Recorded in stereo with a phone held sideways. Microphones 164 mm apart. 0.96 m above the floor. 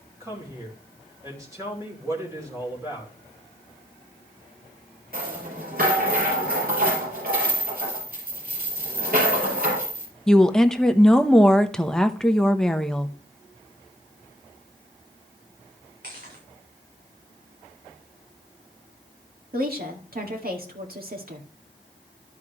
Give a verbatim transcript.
come here and tell me what it is all about. You will enter it no more till after your burial. Alicia turned her face towards her sister.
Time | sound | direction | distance
0.2 | a woman speaking | 20° right (ahead or behind) | 3 m
5.1 | a rattle | 65° right (ahead or behind) | 4 m
10.3 | a woman speaking | 5° left (ahead or behind) | 0.7 m
16.0 | footsteps | 80° right | 7 m
19.5 | a woman speaking | 65° right (ahead or behind) | 1.9 m